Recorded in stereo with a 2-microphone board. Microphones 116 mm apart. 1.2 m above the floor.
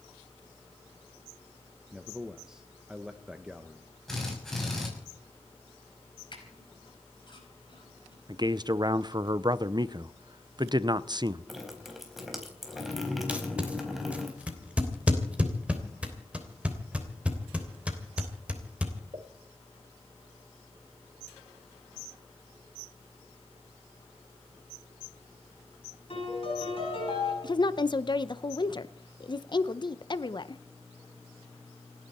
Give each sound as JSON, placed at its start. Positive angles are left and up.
{"t": 1.9, "sound": "a man speaking", "side_deg": -5, "distance_m": 1.2}
{"t": 4.1, "sound": "a drill", "side_deg": 5, "distance_m": 6.5}
{"t": 6.3, "sound": "a squeak", "side_deg": 45, "distance_m": 5.0}
{"t": 8.3, "sound": "a man speaking", "side_deg": -40, "distance_m": 0.7}
{"t": 11.5, "sound": "dripping", "side_deg": 0, "distance_m": 4.0}
{"t": 13.3, "sound": "tape being pulled", "side_deg": -10, "distance_m": 3.0}
{"t": 19.1, "sound": "a pop", "side_deg": -55, "distance_m": 3.0}
{"t": 26.1, "sound": "a piano", "side_deg": 55, "distance_m": 9.0}
{"t": 27.4, "sound": "a woman speaking", "side_deg": 40, "distance_m": 0.6}